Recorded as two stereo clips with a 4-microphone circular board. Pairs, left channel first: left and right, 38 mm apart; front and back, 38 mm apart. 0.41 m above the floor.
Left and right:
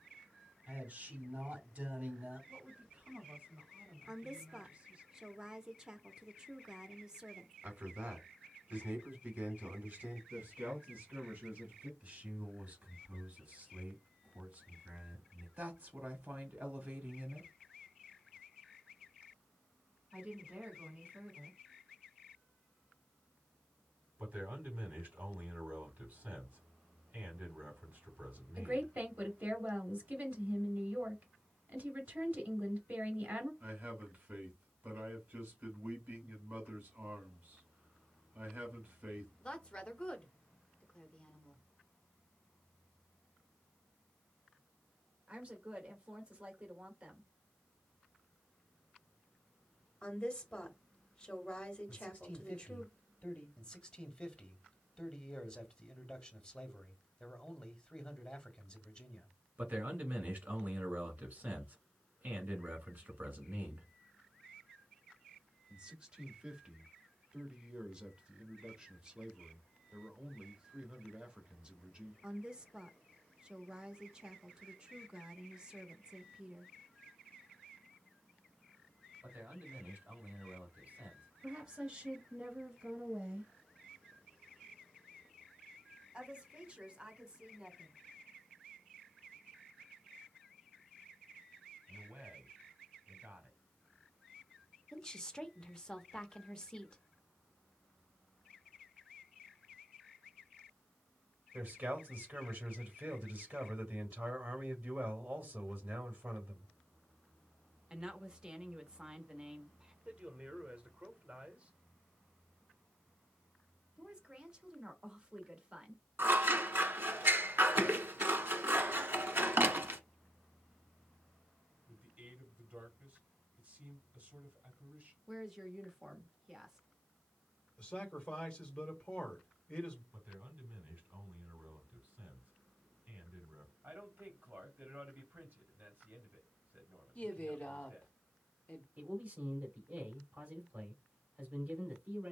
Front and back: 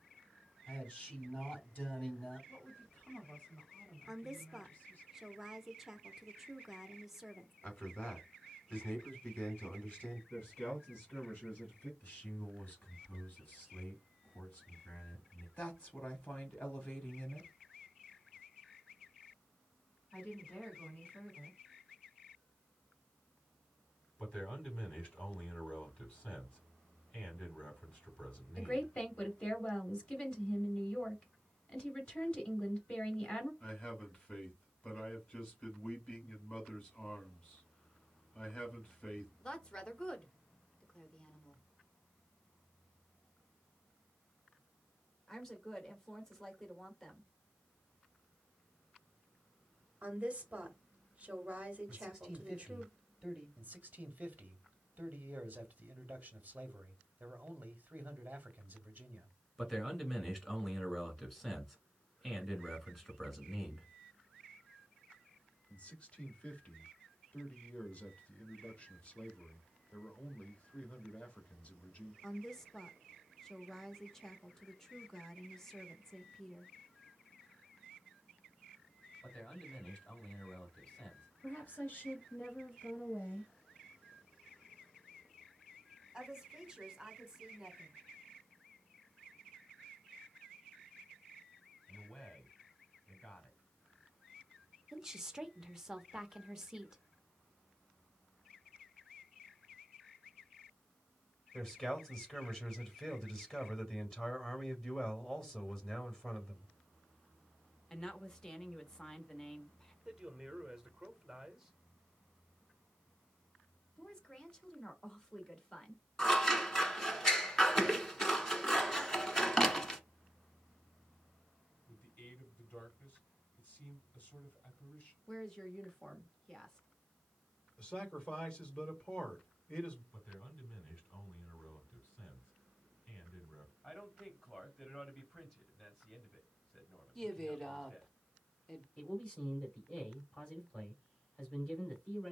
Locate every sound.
0.7 s a man speaking: 45° right, 3 m
2.5 s a woman speaking: 35° right, 2.5 m
4.1 s a woman speaking: 110° right, 0.8 m
7.6 s a man speaking: 50° right, 3 m
10.3 s a man speaking: 40° right, 2.5 m
12.0 s a man speaking: 45° right, 3 m
15.6 s a woman speaking: 50° right, 2.5 m
20.1 s a woman speaking: 35° right, 2.5 m
24.2 s a man speaking: 50° right, 3 m
28.6 s a woman speaking: 55° right, 1.9 m
33.6 s a man speaking: 55° right, 3 m
39.4 s a woman speaking: 50° left, 1.0 m
45.3 s a woman speaking: 70° right, 1.4 m
50.0 s a woman speaking: 140° left, 1.6 m
51.9 s a man speaking: 100° left, 2.0 m
53.6 s a man speaking: 150° left, 1.4 m
59.6 s a man speaking: 80° right, 2 m
65.7 s a man speaking: 35° right, 1.2 m
72.2 s a woman speaking: 65° right, 0.8 m
79.2 s a man speaking: 55° right, 3 m
81.4 s a woman speaking: 30° right, 2 m
86.1 s a woman speaking: 120° right, 1.2 m
91.9 s a man speaking: 50° right, 3.5 m
94.9 s a woman speaking: 125° left, 0.8 m
101.5 s a man speaking: 70° right, 1.8 m
107.9 s a woman speaking: 55° right, 0.8 m
110.0 s a man speaking: 105° right, 1.0 m
114.0 s a woman speaking: 55° right, 1.3 m
116.2 s scissors: 75° right, 0.9 m
121.9 s a man speaking: 45° right, 2.5 m
125.3 s a woman speaking: 35° right, 1.1 m
127.8 s a man speaking: 45° left, 1.2 m
130.1 s a man speaking: 50° right, 3 m
133.8 s a man speaking: 70° right, 2.5 m
137.2 s a woman speaking: 75° left, 1.0 m
139.0 s a man speaking: 55° right, 2 m